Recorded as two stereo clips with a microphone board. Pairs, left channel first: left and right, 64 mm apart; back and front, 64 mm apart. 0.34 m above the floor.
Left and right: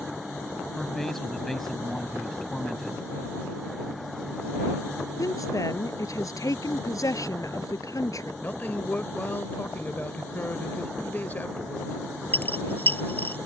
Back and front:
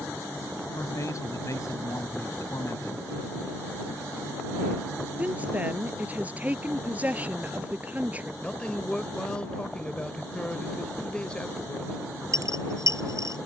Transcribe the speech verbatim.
Her face was a face of one who is tormented. Since then, it has taken possession of the country. Nothing worthwhile talking about occurred until two days afterward.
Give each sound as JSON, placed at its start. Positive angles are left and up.
{"t": 0.8, "sound": "a man speaking", "azimuth_deg": 175}
{"t": 5.2, "sound": "a woman speaking", "azimuth_deg": 65}
{"t": 8.4, "sound": "a man speaking", "azimuth_deg": 120}
{"t": 12.3, "sound": "a dropped coin", "azimuth_deg": 30}